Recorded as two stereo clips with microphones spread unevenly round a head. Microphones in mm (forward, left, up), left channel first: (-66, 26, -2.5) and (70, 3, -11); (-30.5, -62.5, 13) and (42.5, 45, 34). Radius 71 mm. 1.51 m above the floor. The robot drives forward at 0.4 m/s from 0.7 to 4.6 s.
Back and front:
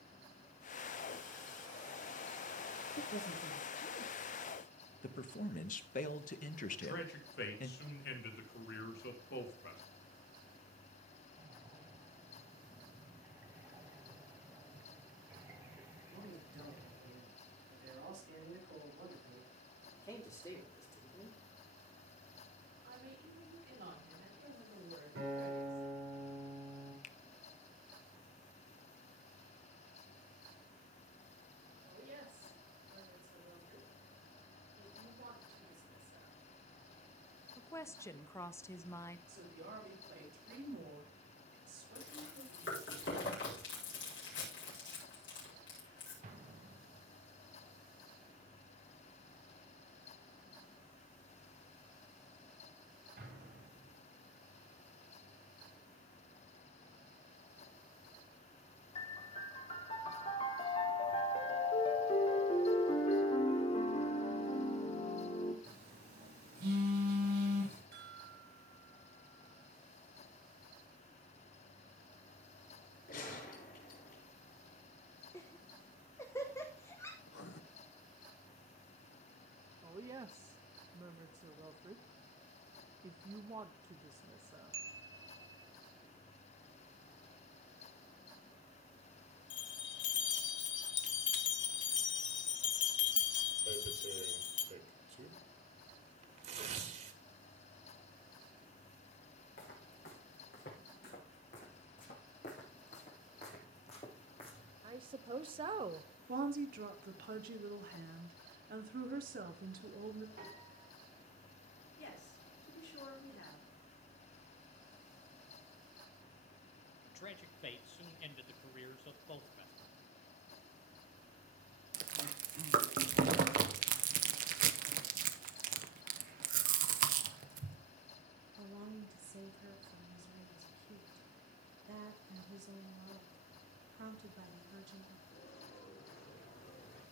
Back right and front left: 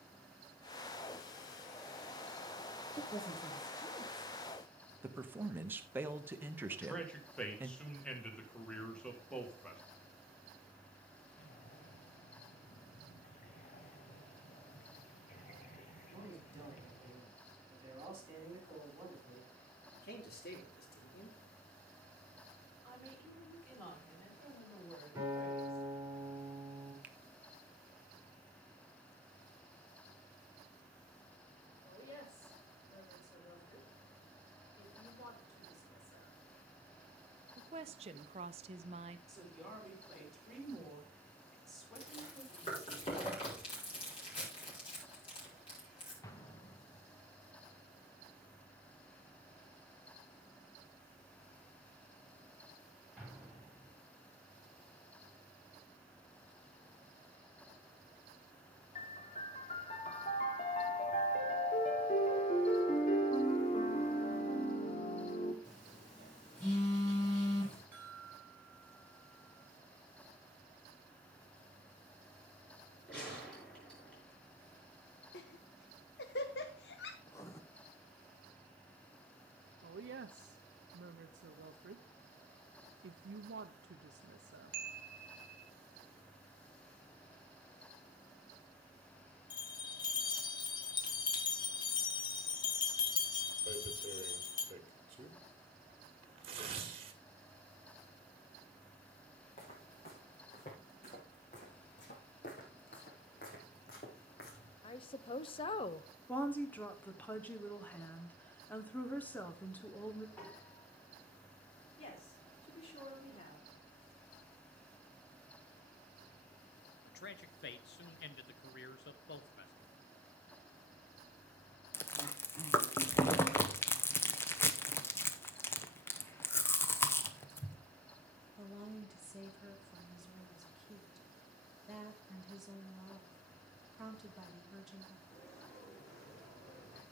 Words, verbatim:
It wasn't his choice. The performance failed to interest him. Tragic fate soon ended the careers of both men. What are we doing here? They're all standing in the cold wonderfully. Came to stay with us, didn't we? I mean, you get on him and give him a word. Oh, yes. If you want to dismiss her. A question crossed his mind. So you already played three more. Sweating yes, murmured Sir Wilfrid, if you want to dismiss her. Puppeteering, take two. I suppose so. Fonzie dropped the pudgy little hand and threw herself into old... Yes, to be sure we have. Tragic fate soon ended the careers of both men. The longing to save her from his way was acute. That and his own love, prompted by the urgent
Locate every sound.
3.0 s a woman speaking: 165° left, 1.1 m; by 4.3 s 170° left, 1.7 m
5.0 s a man speaking: 135° left, 0.9 m
6.7 s a man speaking: 155° left, 1.7 m
11.4 s breathing: 85° right, 2 m
16.1 s a man speaking: 15° right, 5.5 m
19.9 s a man speaking: 120° right, 3.5 m
22.8 s a woman speaking: 45° right, 8 m
25.1 s a guitar: 20° right, 7.5 m
27.0 s a finger snap: 135° left, 0.6 m
31.8 s a woman speaking: 50° right, 6.5 m
37.6 s a woman speaking: 100° left, 0.7 m
39.3 s a woman speaking: 35° right, 4.5 m
42.0 s chewing: straight behind, 5.5 m
46.2 s an explosion: 50° right, 1.3 m
53.2 s an explosion: 40° right, 8.5 m
59.0 s a piano: 165° right, 1.3 m
65.6 s a phone buzzing: 40° right, 7.5 m
67.9 s a chime: 15° right, 5 m
73.1 s a gunshot: 150° left, 6 m
75.3 s laughter: 115° right, 0.9 m
77.2 s writing: 165° left, 0.7 m
79.8 s a woman speaking: 55° left, 0.6 m
84.7 s a chime: 55° left, 0.6 m
89.5 s a bell: 175° left, 1.0 m
93.7 s tearing paper: 25° left, 1.6 m
99.6 s footsteps: 175° right, 4.5 m; by 104.7 s 140° right, 2.5 m
104.8 s a woman speaking: 70° right, 0.7 m
106.3 s a woman speaking: 45° right, 1.0 m
110.4 s a piano: 45° right, 4.5 m
112.0 s a woman speaking: straight behind, 4 m
117.0 s a man speaking: 145° right, 0.7 m
121.9 s chewing: 50° right, 0.8 m
128.6 s a woman speaking: 30° right, 2.5 m
135.3 s footsteps: 160° left, 6 m; by 137.0 s 165° left, 4.5 m